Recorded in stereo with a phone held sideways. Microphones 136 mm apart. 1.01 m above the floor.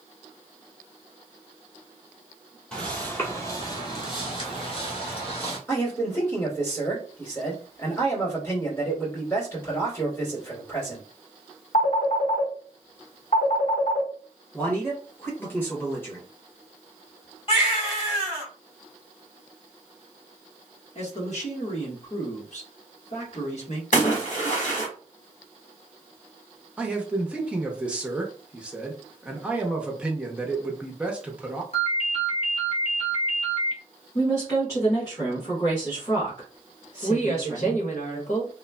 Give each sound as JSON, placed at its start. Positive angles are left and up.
{"t": 2.7, "sound": "footsteps", "side_deg": 5, "distance_m": 1.1}
{"t": 5.7, "sound": "a man speaking", "side_deg": 15, "distance_m": 1.9}
{"t": 11.7, "sound": "a phone ringing", "side_deg": 70, "distance_m": 1.2}
{"t": 14.5, "sound": "a man speaking", "side_deg": 15, "distance_m": 1.2}
{"t": 17.5, "sound": "a baby crying", "side_deg": 40, "distance_m": 1.9}
{"t": 20.9, "sound": "a man speaking", "side_deg": 55, "distance_m": 1.1}
{"t": 23.9, "sound": "a splash", "side_deg": 60, "distance_m": 1.7}
{"t": 26.8, "sound": "a man speaking", "side_deg": -10, "distance_m": 0.7}
{"t": 31.7, "sound": "a ringtone", "side_deg": 50, "distance_m": 1.0}
{"t": 34.1, "sound": "a woman speaking", "side_deg": 25, "distance_m": 1.2}
{"t": 37.0, "sound": "a woman speaking", "side_deg": 65, "distance_m": 1.2}